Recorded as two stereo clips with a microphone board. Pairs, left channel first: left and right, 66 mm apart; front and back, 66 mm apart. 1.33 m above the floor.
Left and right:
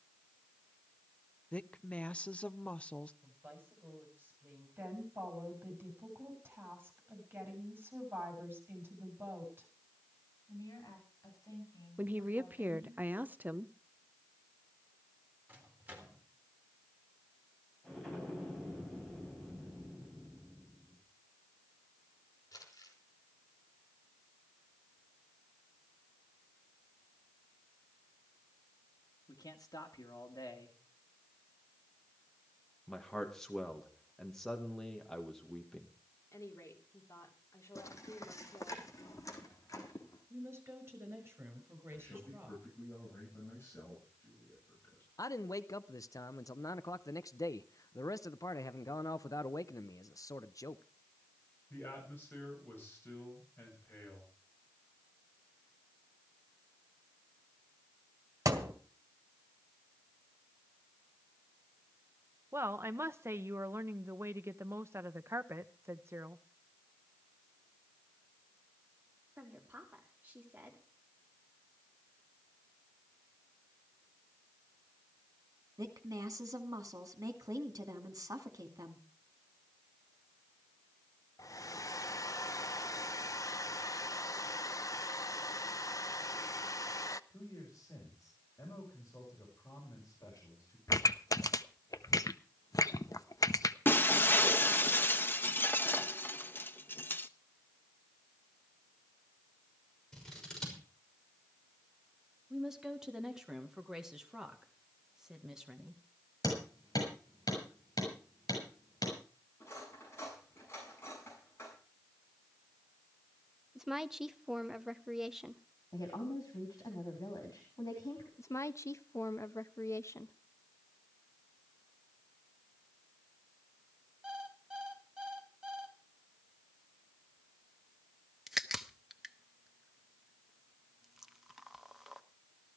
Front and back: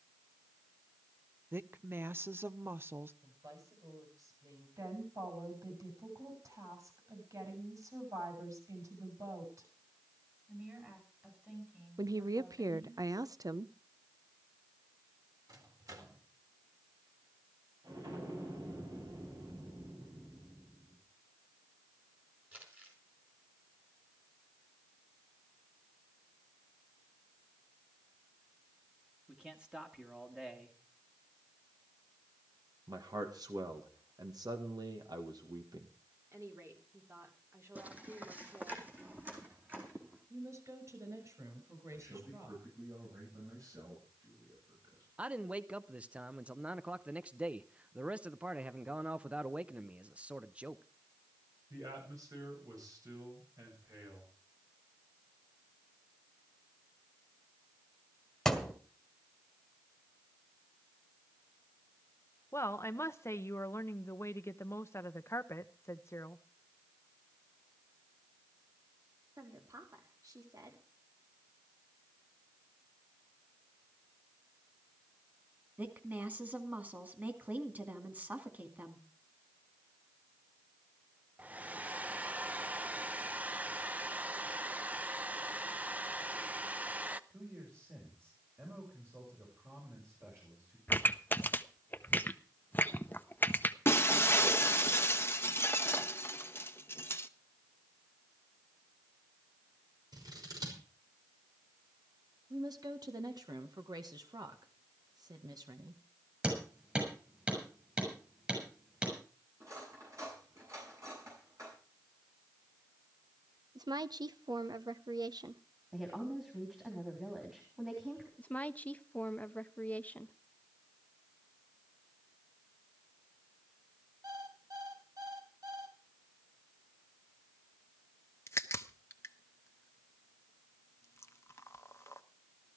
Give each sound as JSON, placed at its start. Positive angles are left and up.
{"t": 1.5, "sound": "a woman speaking", "azimuth_deg": 150, "distance_m": 0.5}
{"t": 3.2, "sound": "a woman speaking", "azimuth_deg": -155, "distance_m": 8.5}
{"t": 4.8, "sound": "a woman speaking", "azimuth_deg": -145, "distance_m": 6.0}
{"t": 10.5, "sound": "a woman speaking", "azimuth_deg": 115, "distance_m": 9.0}
{"t": 12.0, "sound": "a woman speaking", "azimuth_deg": -150, "distance_m": 0.6}
{"t": 15.5, "sound": "a microwave", "azimuth_deg": -155, "distance_m": 3.5}
{"t": 17.8, "sound": "an explosion", "azimuth_deg": 175, "distance_m": 9.0}
{"t": 22.5, "sound": "crumpling", "azimuth_deg": 115, "distance_m": 4.5}
{"t": 29.3, "sound": "a man speaking", "azimuth_deg": 100, "distance_m": 2.0}
{"t": 32.9, "sound": "a man speaking", "azimuth_deg": 175, "distance_m": 1.8}
{"t": 36.3, "sound": "a woman speaking", "azimuth_deg": 135, "distance_m": 3.0}
{"t": 37.8, "sound": "footsteps", "azimuth_deg": 115, "distance_m": 2.5}
{"t": 40.3, "sound": "a woman speaking", "azimuth_deg": -140, "distance_m": 6.0}
{"t": 41.9, "sound": "a man speaking", "azimuth_deg": 145, "distance_m": 9.5}
{"t": 45.2, "sound": "a man speaking", "azimuth_deg": 110, "distance_m": 0.5}
{"t": 51.7, "sound": "a man speaking", "azimuth_deg": 150, "distance_m": 9.0}
{"t": 58.5, "sound": "a thud", "azimuth_deg": -85, "distance_m": 1.7}
{"t": 62.5, "sound": "a woman speaking", "azimuth_deg": -45, "distance_m": 0.8}
{"t": 69.4, "sound": "a woman speaking", "azimuth_deg": -150, "distance_m": 3.5}
{"t": 75.8, "sound": "a woman speaking", "azimuth_deg": -115, "distance_m": 2.5}
{"t": 81.4, "sound": "a hair dryer", "azimuth_deg": 115, "distance_m": 0.6}
{"t": 87.3, "sound": "a man speaking", "azimuth_deg": 130, "distance_m": 6.0}
{"t": 90.9, "sound": "a pop", "azimuth_deg": 60, "distance_m": 0.7}
{"t": 93.8, "sound": "breaking glass", "azimuth_deg": 40, "distance_m": 0.7}
{"t": 100.1, "sound": "scissors", "azimuth_deg": 170, "distance_m": 6.0}
{"t": 102.5, "sound": "a woman speaking", "azimuth_deg": -170, "distance_m": 1.4}
{"t": 106.4, "sound": "hammering", "azimuth_deg": 105, "distance_m": 6.5}
{"t": 109.6, "sound": "cutlery clinking", "azimuth_deg": 140, "distance_m": 7.5}
{"t": 113.8, "sound": "a woman speaking", "azimuth_deg": -170, "distance_m": 0.8}
{"t": 115.9, "sound": "a woman speaking", "azimuth_deg": 100, "distance_m": 3.5}
{"t": 118.4, "sound": "a woman speaking", "azimuth_deg": 60, "distance_m": 0.7}
{"t": 124.2, "sound": "an alarm clock", "azimuth_deg": -165, "distance_m": 3.0}
{"t": 128.5, "sound": "a crack", "azimuth_deg": -5, "distance_m": 0.8}